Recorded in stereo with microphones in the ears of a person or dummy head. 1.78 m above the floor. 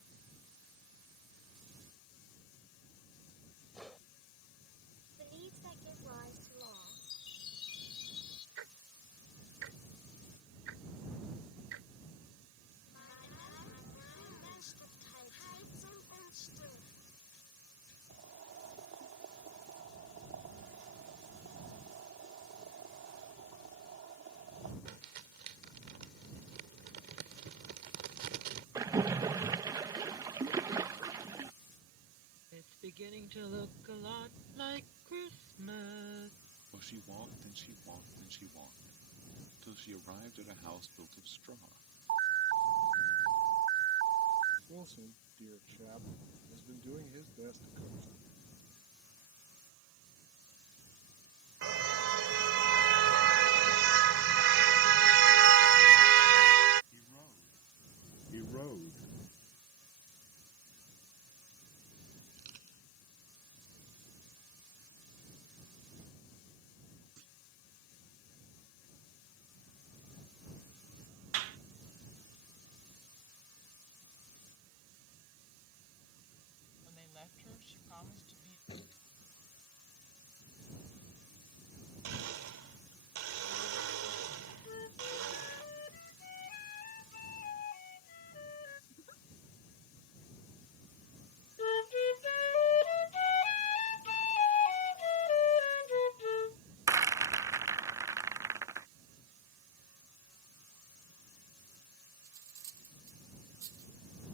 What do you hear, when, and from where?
3.8 s a whoosh: 5° right (ahead or behind)
5.2 s a woman speaking: 70° right (ahead or behind)
6.5 s a chime: 30° left (ahead or behind)
8.6 s ticking: 75° right (ahead or behind)
12.7 s a cupboard door: 75° left (ahead or behind)
18.1 s boiling: 65° right (ahead or behind)
24.9 s crumpling: 60° right (ahead or behind)
28.8 s a splash: 20° right (ahead or behind)
32.5 s singing: 65° right (ahead or behind)
36.7 s a man speaking: 60° right (ahead or behind)
42.1 s an alarm: 55° right (ahead or behind)
44.7 s a man speaking: 30° right (ahead or behind)
51.6 s a car horn: 70° right (ahead or behind)
56.9 s a man speaking: 15° left (ahead or behind)
58.3 s a man speaking: 15° left (ahead or behind)
62.4 s crushing: 45° right (ahead or behind)
67.2 s a clunk: 65° right (ahead or behind)
71.3 s a clap: 75° right (ahead or behind)
76.8 s a woman speaking: 5° left (ahead or behind)
78.7 s a crack: 30° left (ahead or behind)
82.0 s a blender: 85° right
84.7 s a flute: 55° left (ahead or behind)
88.9 s a giggle: 35° left (ahead or behind)
91.6 s a flute: 40° left (ahead or behind)
96.9 s a rattle: 15° right (ahead or behind)
102.2 s cutlery clinking: 20° right (ahead or behind)